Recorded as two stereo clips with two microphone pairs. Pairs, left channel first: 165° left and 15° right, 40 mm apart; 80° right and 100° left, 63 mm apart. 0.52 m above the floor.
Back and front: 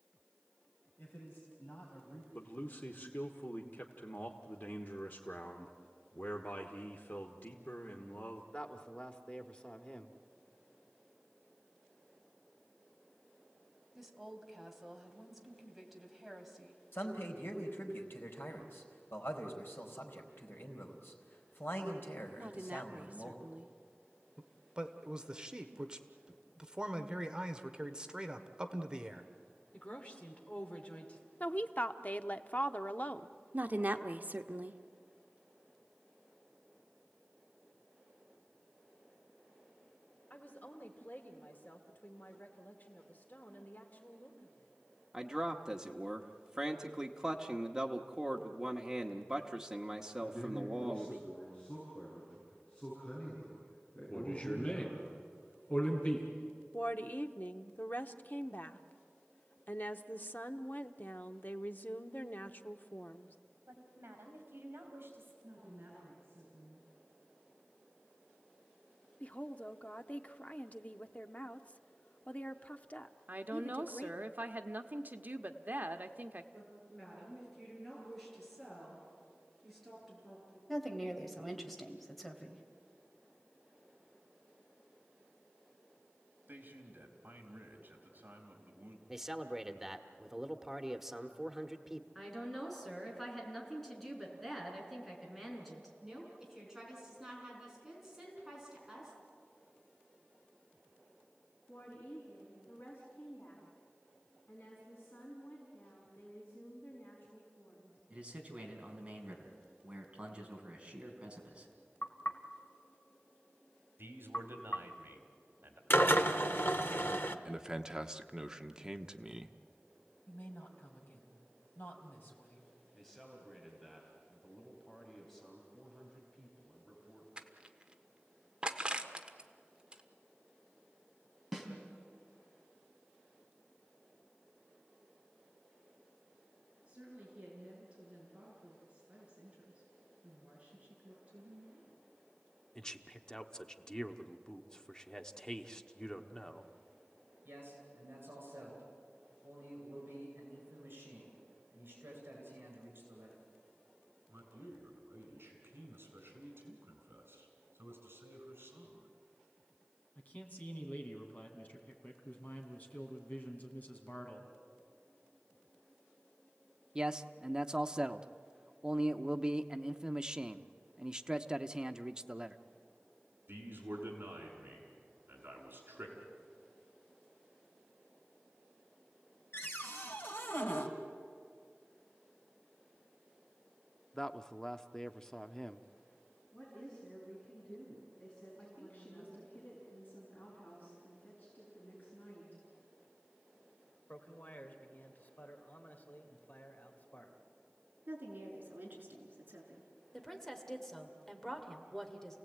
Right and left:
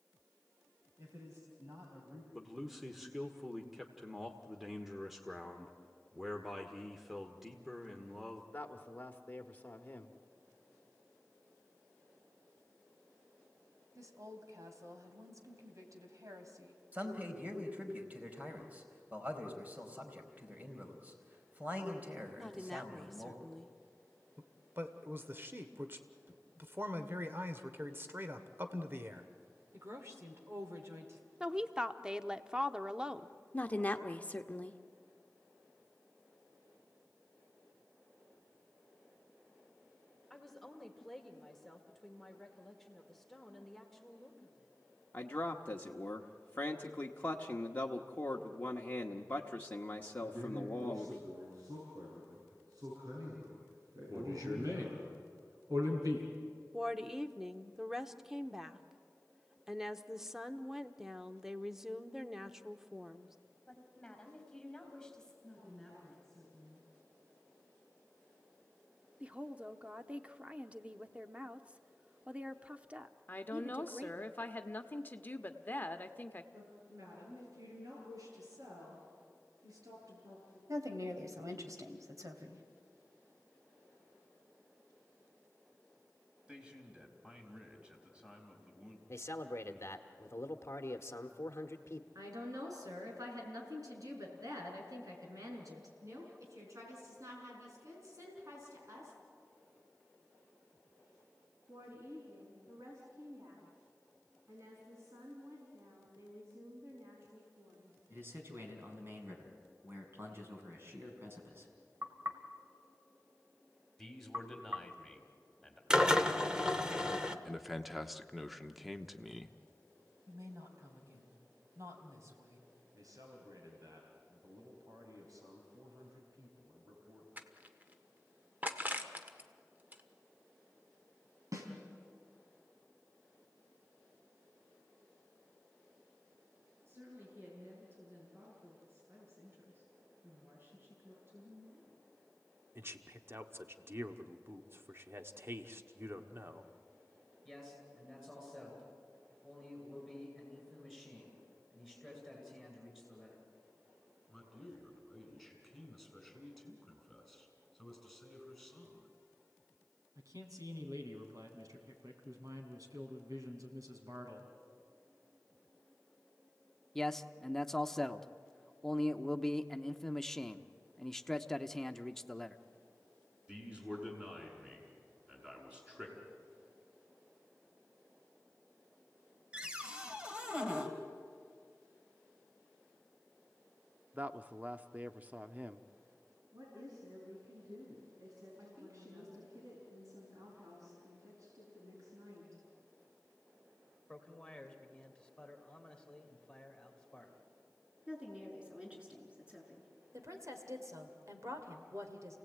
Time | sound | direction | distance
1.0 | a man speaking | 130° left | 4 m
2.3 | a man speaking | 175° right | 1.3 m
8.5 | a woman speaking | 140° right | 1.5 m
13.9 | a woman speaking | 75° left | 3 m
16.9 | a man speaking | 160° left | 3.5 m
22.4 | a woman speaking | 10° left | 1.2 m
24.4 | a man speaking | 55° left | 1.3 m
29.7 | a woman speaking | 120° left | 1.9 m
31.4 | a woman speaking | 165° left | 0.8 m
33.5 | a woman speaking | 25° right | 1.1 m
40.3 | a woman speaking | 165° right | 1.8 m
45.1 | a man speaking | 70° right | 1.0 m
50.2 | a man speaking | 100° left | 6.5 m
54.1 | a man speaking | 105° left | 5.5 m
56.7 | a woman speaking | straight behind | 0.9 m
63.7 | a woman speaking | straight ahead | 3.5 m
65.4 | a woman speaking | 10° left | 6.5 m
69.2 | a woman speaking | 150° left | 0.9 m
73.3 | a woman speaking | 30° right | 1.1 m
76.5 | a woman speaking | 80° left | 9 m
80.7 | a woman speaking | 80° left | 2.5 m
86.5 | a man speaking | 25° left | 3.5 m
89.1 | a man speaking | 95° right | 1.2 m
92.2 | a woman speaking | 80° left | 5 m
96.0 | a woman speaking | 65° left | 4.5 m
101.7 | a woman speaking | 130° left | 5 m
108.1 | a man speaking | 50° left | 4 m
112.0 | knocking | 135° left | 1.6 m
114.0 | a man speaking | 5° left | 2.5 m
115.9 | a drill | 175° left | 1.1 m
117.5 | a man speaking | 20° left | 0.9 m
120.3 | a woman speaking | 130° left | 4 m
122.9 | a man speaking | 85° left | 3.5 m
127.4 | crushing | 45° left | 1.2 m
131.5 | a snare drum | 75° left | 4 m
136.9 | a woman speaking | 45° left | 6.5 m
142.8 | a man speaking | 100° left | 1.0 m
147.4 | a man speaking | 15° left | 9 m
154.3 | a man speaking | 10° left | 4.5 m
160.2 | a man speaking | 115° left | 4 m
166.9 | a man speaking | 5° right | 0.7 m
173.5 | a man speaking | 25° left | 6 m
179.5 | a cupboard door | 170° left | 2.5 m
184.1 | a woman speaking | 105° left | 0.7 m
186.5 | a woman speaking | 95° left | 5.5 m
188.6 | a woman speaking | 125° left | 5.5 m
194.1 | a man speaking | 155° right | 2 m
198.1 | a woman speaking | 25° left | 5.5 m
200.1 | a woman speaking | 90° left | 2 m